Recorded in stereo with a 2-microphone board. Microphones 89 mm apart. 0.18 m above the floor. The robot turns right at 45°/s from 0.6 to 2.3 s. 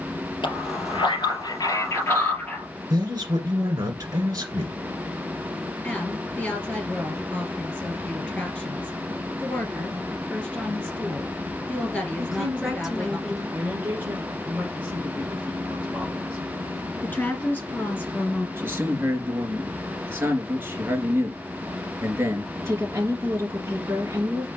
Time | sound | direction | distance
0.4 | a man speaking | 85° left | 3.5 m
2.9 | a man speaking | 50° right (ahead or behind) | 1.8 m
5.8 | a woman speaking | 15° left (ahead or behind) | 3 m
12.2 | a woman speaking | 5° right (ahead or behind) | 3 m
13.5 | a man speaking | 20° right (ahead or behind) | 2.5 m
17.0 | a woman speaking | 20° left (ahead or behind) | 2.5 m
18.6 | a man speaking | 30° right (ahead or behind) | 3 m
22.6 | a woman speaking | 30° right (ahead or behind) | 2 m